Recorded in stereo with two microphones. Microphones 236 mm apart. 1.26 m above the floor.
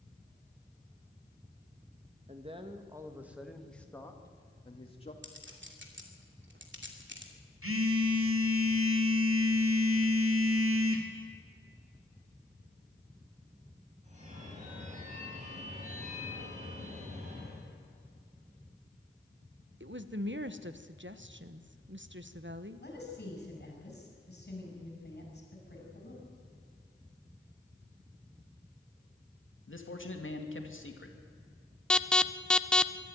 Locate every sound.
2.3 s a man speaking: 30° right (ahead or behind), 2.0 m; by 5.1 s 25° left (ahead or behind), 2.5 m
5.2 s a clink: 55° right (ahead or behind), 2.5 m
7.6 s a phone buzzing: 75° right (ahead or behind), 2 m
14.0 s a phone ringing: 30° right (ahead or behind), 6 m
19.8 s a woman speaking: 60° right (ahead or behind), 1.0 m
22.8 s a woman speaking: 45° left (ahead or behind), 6 m
29.7 s a man speaking: 65° left (ahead or behind), 2.5 m
31.9 s an alarm: 5° left (ahead or behind), 0.6 m